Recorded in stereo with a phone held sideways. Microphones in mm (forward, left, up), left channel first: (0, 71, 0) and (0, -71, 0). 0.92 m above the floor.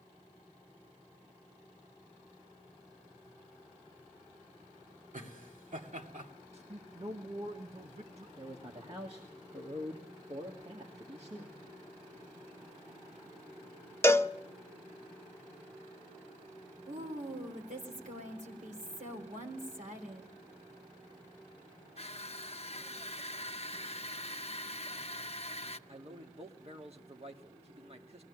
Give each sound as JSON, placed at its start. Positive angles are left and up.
{"t": 5.1, "sound": "laughter", "side_deg": -65, "distance_m": 2.5}
{"t": 6.5, "sound": "a man speaking", "side_deg": -50, "distance_m": 1.1}
{"t": 8.4, "sound": "a man speaking", "side_deg": -45, "distance_m": 2.0}
{"t": 14.0, "sound": "a cowbell", "side_deg": 15, "distance_m": 0.5}
{"t": 16.9, "sound": "a woman speaking", "side_deg": -65, "distance_m": 3.5}
{"t": 22.0, "sound": "crushing", "side_deg": 50, "distance_m": 0.6}
{"t": 25.9, "sound": "a man speaking", "side_deg": -45, "distance_m": 1.5}